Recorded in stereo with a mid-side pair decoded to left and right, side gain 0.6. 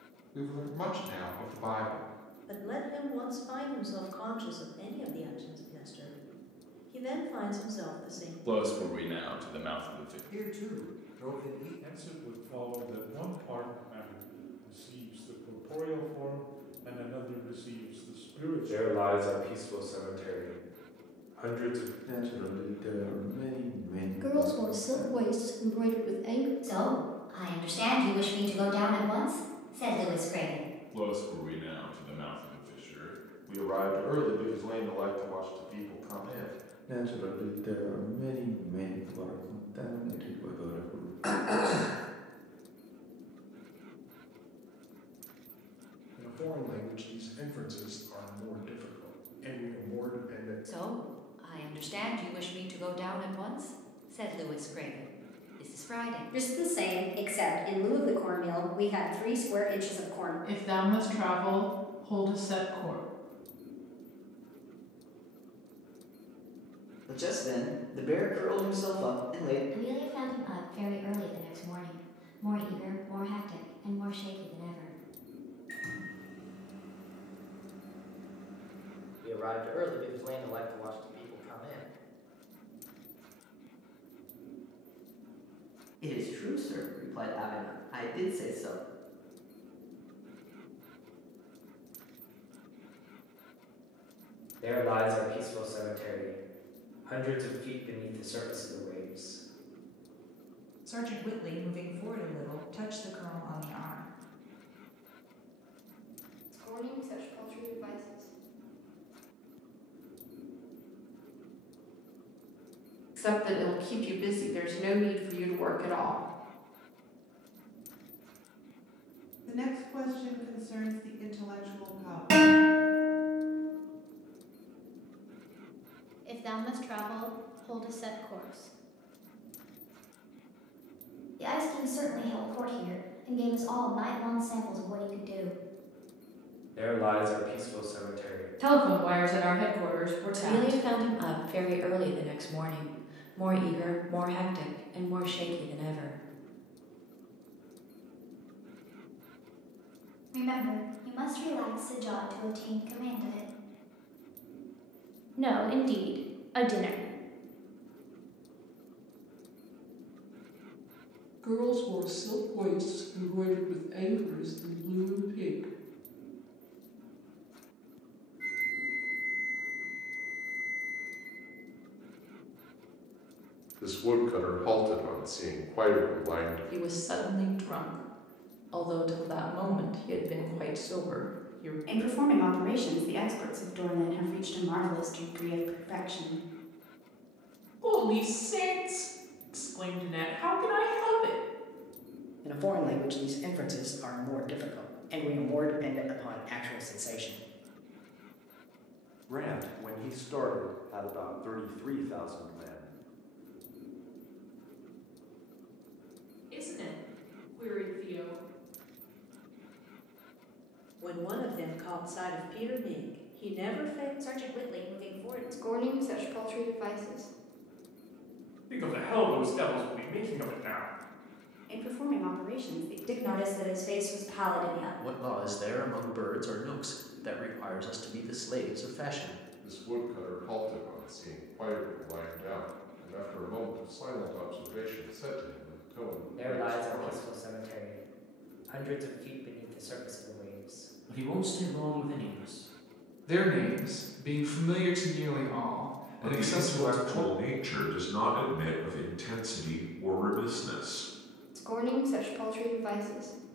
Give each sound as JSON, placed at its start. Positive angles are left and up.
{"t": 0.3, "sound": "a man speaking", "azimuth_deg": 50, "distance_m": 0.8}
{"t": 2.5, "sound": "a woman speaking", "azimuth_deg": 25, "distance_m": 0.7}
{"t": 8.4, "sound": "a man speaking", "azimuth_deg": -25, "distance_m": 0.5}
{"t": 10.3, "sound": "a man speaking", "azimuth_deg": 25, "distance_m": 0.9}
{"t": 11.8, "sound": "a man speaking", "azimuth_deg": -50, "distance_m": 0.5}
{"t": 18.7, "sound": "a man speaking", "azimuth_deg": 35, "distance_m": 0.6}
{"t": 22.1, "sound": "a man speaking", "azimuth_deg": 70, "distance_m": 0.7}
{"t": 24.2, "sound": "a woman speaking", "azimuth_deg": -15, "distance_m": 0.6}
{"t": 26.6, "sound": "a woman speaking", "azimuth_deg": 65, "distance_m": 0.8}
{"t": 30.9, "sound": "a man speaking", "azimuth_deg": 25, "distance_m": 1.0}
{"t": 33.5, "sound": "a man speaking", "azimuth_deg": 25, "distance_m": 1.0}
{"t": 36.9, "sound": "a man speaking", "azimuth_deg": -10, "distance_m": 0.5}
{"t": 41.2, "sound": "throat clearing", "azimuth_deg": 30, "distance_m": 0.9}
{"t": 46.2, "sound": "a man speaking", "azimuth_deg": 45, "distance_m": 0.7}
{"t": 50.6, "sound": "a woman speaking", "azimuth_deg": 10, "distance_m": 0.6}
{"t": 56.3, "sound": "a woman speaking", "azimuth_deg": 65, "distance_m": 0.6}
{"t": 60.4, "sound": "a woman speaking", "azimuth_deg": 30, "distance_m": 1.0}
{"t": 67.1, "sound": "a man speaking", "azimuth_deg": 35, "distance_m": 0.6}
{"t": 69.7, "sound": "a woman speaking", "azimuth_deg": 25, "distance_m": 1.0}
{"t": 75.7, "sound": "a microwave", "azimuth_deg": 65, "distance_m": 0.8}
{"t": 79.2, "sound": "a man speaking", "azimuth_deg": 35, "distance_m": 0.7}
{"t": 86.0, "sound": "a man speaking", "azimuth_deg": 25, "distance_m": 1.0}
{"t": 94.6, "sound": "a man speaking", "azimuth_deg": 55, "distance_m": 0.7}
{"t": 100.9, "sound": "a woman speaking", "azimuth_deg": 20, "distance_m": 1.0}
{"t": 106.5, "sound": "a woman speaking", "azimuth_deg": 65, "distance_m": 0.8}
{"t": 113.2, "sound": "a woman speaking", "azimuth_deg": 60, "distance_m": 0.7}
{"t": 119.5, "sound": "a woman speaking", "azimuth_deg": 25, "distance_m": 1.0}
{"t": 122.3, "sound": "a guitar", "azimuth_deg": -65, "distance_m": 0.7}
{"t": 126.2, "sound": "a woman speaking", "azimuth_deg": -25, "distance_m": 0.5}
{"t": 131.4, "sound": "a woman speaking", "azimuth_deg": 40, "distance_m": 0.9}
{"t": 136.8, "sound": "a man speaking", "azimuth_deg": 55, "distance_m": 0.8}
{"t": 138.6, "sound": "a woman speaking", "azimuth_deg": -55, "distance_m": 0.7}
{"t": 140.4, "sound": "a woman speaking", "azimuth_deg": 15, "distance_m": 0.6}
{"t": 150.3, "sound": "a woman speaking", "azimuth_deg": 65, "distance_m": 0.8}
{"t": 155.4, "sound": "a woman speaking", "azimuth_deg": -25, "distance_m": 0.5}
{"t": 161.4, "sound": "a woman speaking", "azimuth_deg": 0, "distance_m": 0.6}
{"t": 168.4, "sound": "a flute", "azimuth_deg": 30, "distance_m": 0.9}
{"t": 173.8, "sound": "a man speaking", "azimuth_deg": 35, "distance_m": 0.6}
{"t": 176.7, "sound": "a woman speaking", "azimuth_deg": 15, "distance_m": 0.7}
{"t": 181.9, "sound": "a woman speaking", "azimuth_deg": 50, "distance_m": 0.8}
{"t": 187.8, "sound": "a woman speaking", "azimuth_deg": 35, "distance_m": 0.9}
{"t": 192.4, "sound": "a man speaking", "azimuth_deg": 35, "distance_m": 0.5}
{"t": 199.3, "sound": "a man speaking", "azimuth_deg": 45, "distance_m": 0.5}
{"t": 206.5, "sound": "a woman speaking", "azimuth_deg": 45, "distance_m": 0.8}
{"t": 211.0, "sound": "a woman speaking", "azimuth_deg": 35, "distance_m": 0.7}
{"t": 214.2, "sound": "a woman speaking", "azimuth_deg": 45, "distance_m": 0.7}
{"t": 215.5, "sound": "a woman speaking", "azimuth_deg": 30, "distance_m": 0.6}
{"t": 218.7, "sound": "a man speaking", "azimuth_deg": 60, "distance_m": 0.8}
{"t": 221.7, "sound": "a woman speaking", "azimuth_deg": 25, "distance_m": 0.8}
{"t": 223.1, "sound": "a woman speaking", "azimuth_deg": 25, "distance_m": 0.6}
{"t": 225.0, "sound": "a man speaking", "azimuth_deg": 0, "distance_m": 0.6}
{"t": 229.6, "sound": "a man speaking", "azimuth_deg": 35, "distance_m": 0.9}
{"t": 236.4, "sound": "a man speaking", "azimuth_deg": 20, "distance_m": 0.8}
{"t": 241.1, "sound": "a man speaking", "azimuth_deg": -15, "distance_m": 0.6}
{"t": 243.3, "sound": "a man speaking", "azimuth_deg": 40, "distance_m": 0.8}
{"t": 246.2, "sound": "a man speaking", "azimuth_deg": 20, "distance_m": 1.0}
{"t": 251.6, "sound": "a woman speaking", "azimuth_deg": 15, "distance_m": 0.7}